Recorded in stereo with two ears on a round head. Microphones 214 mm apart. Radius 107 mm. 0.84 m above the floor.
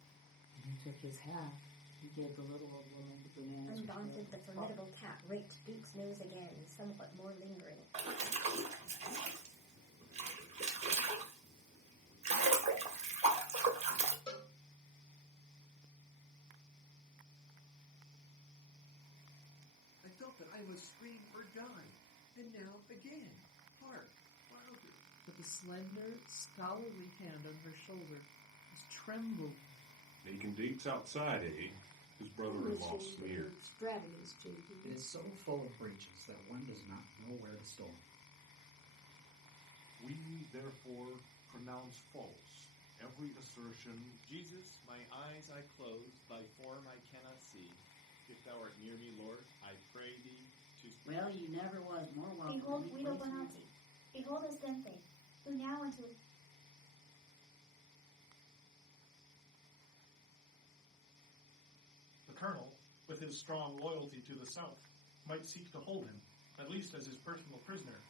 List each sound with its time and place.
0.6 s a woman speaking: 15° left (ahead or behind), 1.0 m; by 4.7 s 60° left (ahead or behind), 1.9 m
3.7 s a woman speaking: 10° left (ahead or behind), 0.9 m
7.9 s a splash: 30° right (ahead or behind), 0.9 m
14.3 s a cowbell: 20° left (ahead or behind), 1.3 m
20.0 s a man speaking: 40° left (ahead or behind), 0.8 m
25.3 s a woman speaking: 35° left (ahead or behind), 0.6 m
30.2 s a man speaking: 30° right (ahead or behind), 0.6 m
32.5 s a woman speaking: 10° left (ahead or behind), 1.2 m
34.8 s a man speaking: 45° right (ahead or behind), 0.7 m
40.0 s a man speaking: 5° right (ahead or behind), 0.9 m
44.3 s a man speaking: 25° left (ahead or behind), 0.6 m
51.0 s a man speaking: 50° left (ahead or behind), 1.0 m
52.5 s a woman speaking: 25° left (ahead or behind), 1.5 m
62.3 s a man speaking: 45° left (ahead or behind), 2 m